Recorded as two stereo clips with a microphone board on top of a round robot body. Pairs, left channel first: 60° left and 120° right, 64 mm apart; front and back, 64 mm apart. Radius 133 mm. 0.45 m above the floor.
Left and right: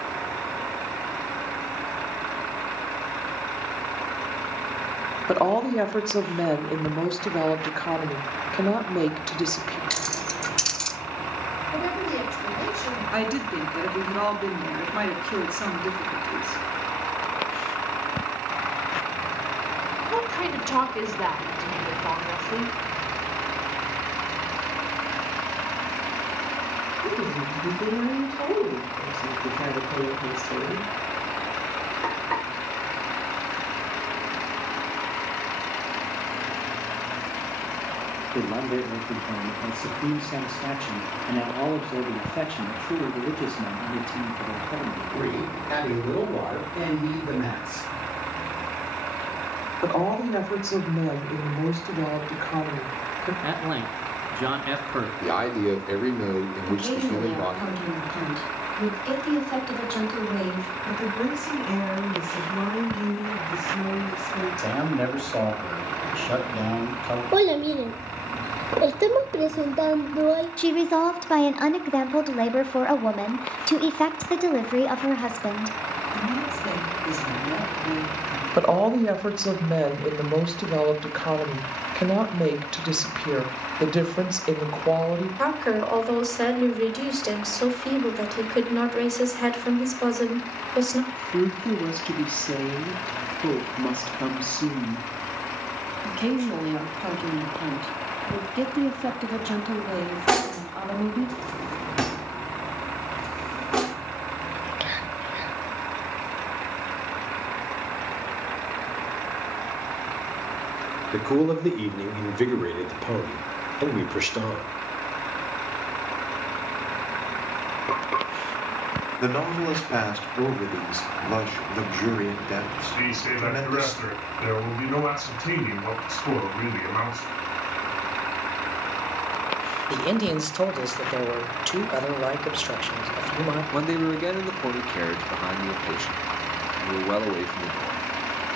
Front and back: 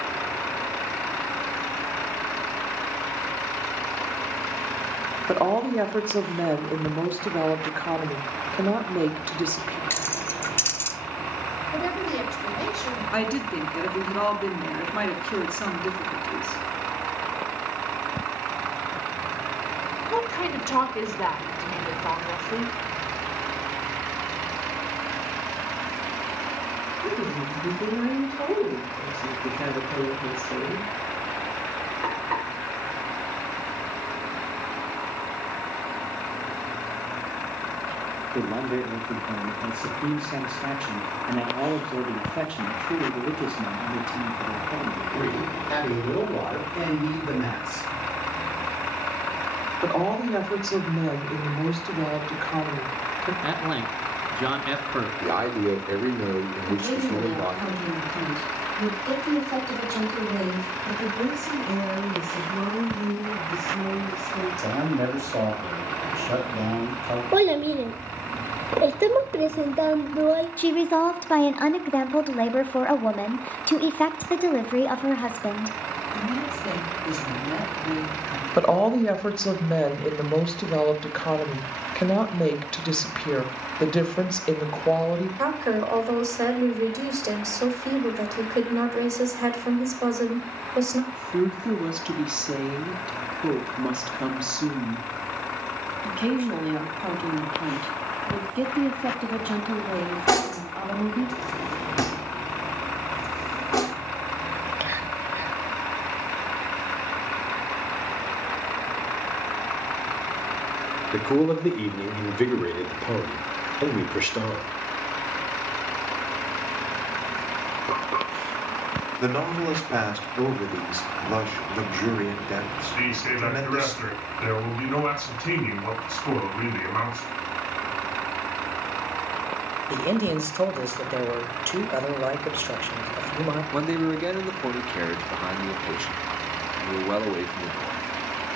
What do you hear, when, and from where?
5.3 s a woman speaking: 130° left, 1.0 m
9.9 s keys jangling: 10° right, 0.7 m
11.7 s a woman speaking: 20° left, 2.5 m
13.1 s a woman speaking: 55° right, 1.6 m
20.1 s a woman speaking: 25° right, 1.3 m
27.0 s a woman speaking: 70° left, 4.5 m
32.0 s frying: 125° left, 5.5 m
38.3 s a man speaking: 120° left, 1.2 m
45.1 s a man speaking: 20° left, 2.5 m
49.8 s a woman speaking: 85° left, 1.8 m
53.4 s a man speaking: 135° right, 1.1 m
55.2 s a man speaking: 130° left, 1.3 m
56.7 s a woman speaking: 135° left, 3.5 m
60.9 s a woman speaking: 150° left, 4.5 m
64.6 s a man speaking: 145° left, 3 m
67.3 s a child speaking: 140° right, 0.6 m
70.6 s a woman speaking: 15° left, 0.7 m
76.1 s a woman speaking: 110° left, 6 m
78.6 s a woman speaking: 60° right, 1.0 m
85.4 s a woman speaking: 150° left, 1.7 m
91.1 s a woman speaking: 115° left, 1.0 m
96.0 s a woman speaking: 170° right, 1.3 m
100.3 s cutlery clinking: 20° right, 1.0 m
104.5 s whispering: 170° right, 0.9 m
111.1 s a man speaking: 35° right, 0.9 m
117.9 s frying: 160° left, 3.5 m
119.2 s a man speaking: 120° left, 1.7 m
122.9 s a man speaking: 75° left, 5.5 m
129.9 s a man speaking: 165° left, 1.0 m
133.7 s a man speaking: 125° left, 0.7 m